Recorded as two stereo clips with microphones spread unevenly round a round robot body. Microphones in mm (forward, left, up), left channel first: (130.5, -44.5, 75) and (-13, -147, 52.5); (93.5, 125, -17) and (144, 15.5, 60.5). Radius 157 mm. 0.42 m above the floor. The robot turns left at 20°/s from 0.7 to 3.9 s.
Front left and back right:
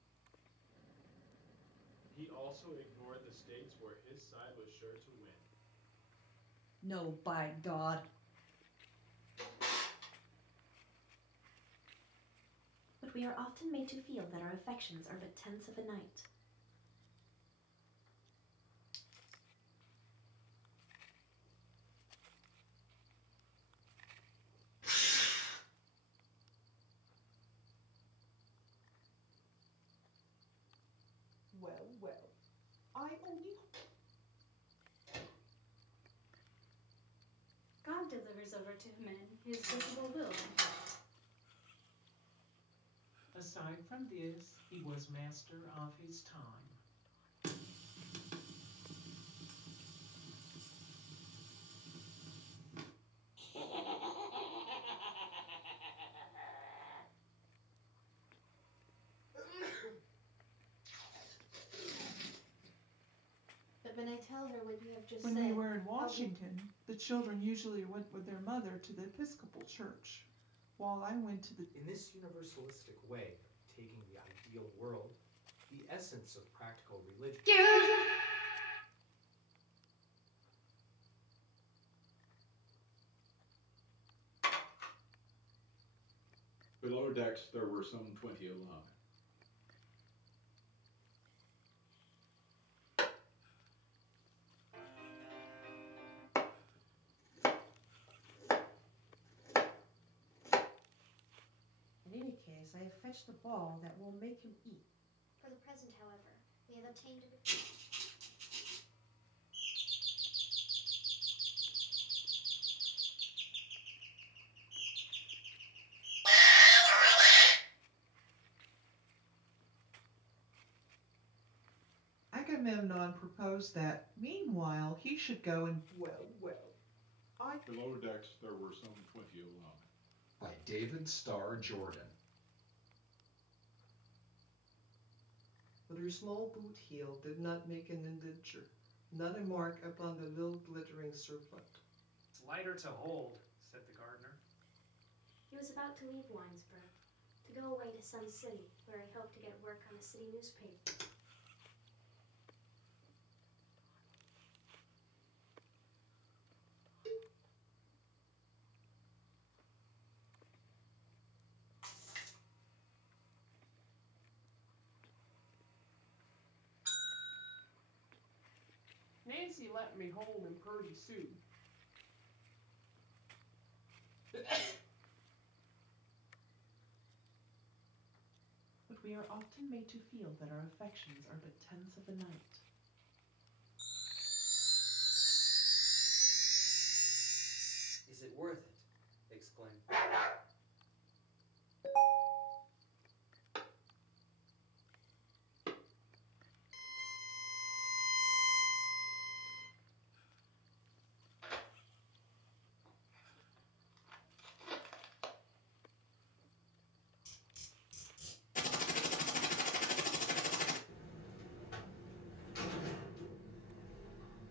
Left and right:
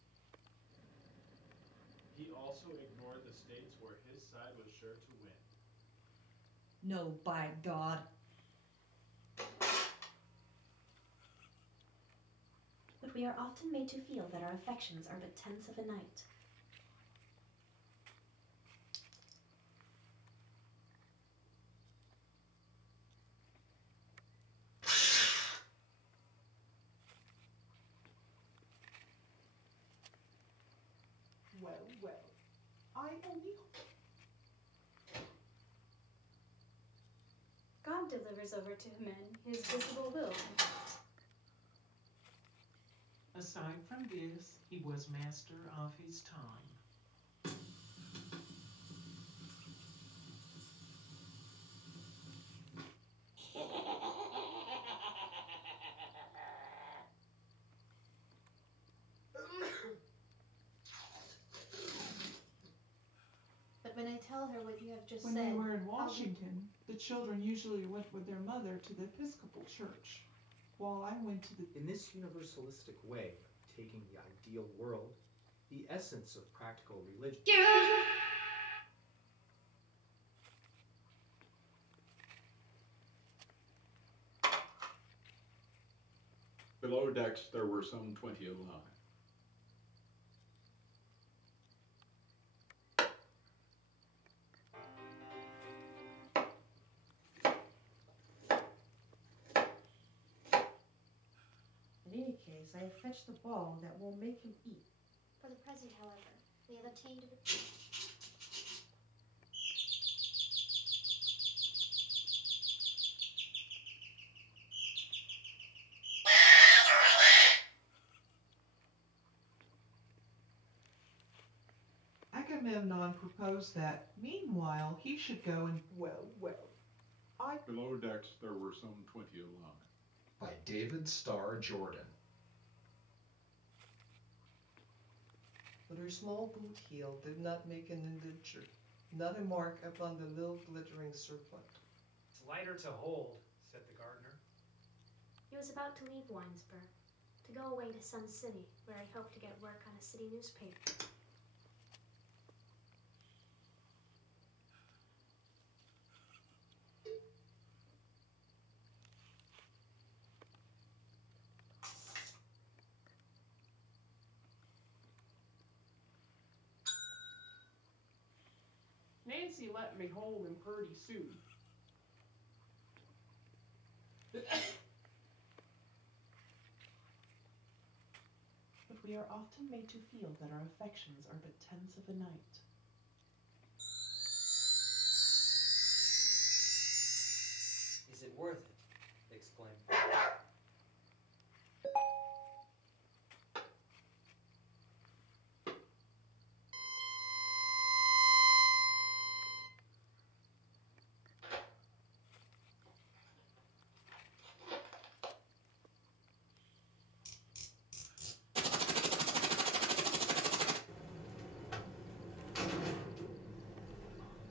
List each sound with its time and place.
2.1 s a man speaking: 55° right, 1.6 m; by 5.4 s 90° right, 1.6 m
6.8 s a woman speaking: 20° right, 0.8 m
9.4 s a drawer: 65° left, 0.9 m
13.0 s a woman speaking: 50° right, 1.3 m
18.9 s a clink: 30° left, 0.5 m
24.8 s a drill: 70° left, 1.1 m
31.5 s a woman speaking: 75° right, 1.6 m
33.7 s a microwave: 90° right, 1.4 m
37.8 s a woman speaking: 90° left, 1.2 m
39.5 s keys jangling: 165° right, 1.3 m
43.3 s a woman speaking: 70° left, 1.5 m
47.4 s a running tap: 135° right, 0.6 m
53.4 s laughter: 10° right, 1.0 m
59.3 s a sneeze: 30° left, 1.7 m
60.9 s tape being pulled: 15° left, 1.8 m
63.8 s a woman speaking: 70° left, 1.4 m
65.2 s a woman speaking: 125° right, 0.8 m
71.7 s a man speaking: 115° left, 1.7 m
77.5 s singing: 40° right, 0.8 m
84.4 s dishes clattering: 20° left, 0.6 m
86.8 s a man speaking: 80° left, 1.0 m
93.0 s a clap: 85° left, 0.9 m
94.7 s a piano: 155° right, 1.6 m
96.3 s chopping: 45° right, 0.7 m
102.0 s a woman speaking: 105° left, 0.9 m
105.4 s a woman speaking: 5° left, 1.4 m
107.5 s writing: straight behind, 0.6 m
109.5 s a doorbell: 145° left, 1.8 m
116.2 s a shout: 95° right, 1.2 m
122.3 s a woman speaking: 125° right, 0.9 m
125.9 s a woman speaking: 35° left, 1.0 m
127.7 s a man speaking: 65° left, 0.8 m
130.4 s a man speaking: 90° left, 1.8 m
135.9 s a woman speaking: 50° right, 1.3 m
142.3 s a man speaking: 110° right, 1.5 m
145.5 s a woman speaking: 85° left, 1.6 m
150.9 s a finger snap: 55° left, 0.7 m
157.1 s a cowbell: 150° right, 0.9 m
161.8 s a splash: 50° left, 1.4 m
166.8 s a bell: 75° right, 1.2 m
169.2 s a woman speaking: 110° left, 0.9 m
174.3 s a sneeze: 60° right, 1.4 m
178.9 s a woman speaking: 170° left, 1.0 m
183.8 s a chime: straight behind, 1.3 m
188.1 s a man speaking: 170° right, 1.5 m
189.9 s a dog barking: 100° left, 1.0 m
191.8 s a ringtone: 105° left, 0.8 m
193.6 s a clap: 145° right, 1.0 m
196.7 s a violin: straight ahead, 0.5 m
201.4 s tearing paper: 50° right, 0.7 m
207.2 s cutlery clinking: 90° left, 1.1 m
208.6 s typing on a keyboard: 10° left, 0.6 m
210.9 s a buzzer: 55° left, 0.8 m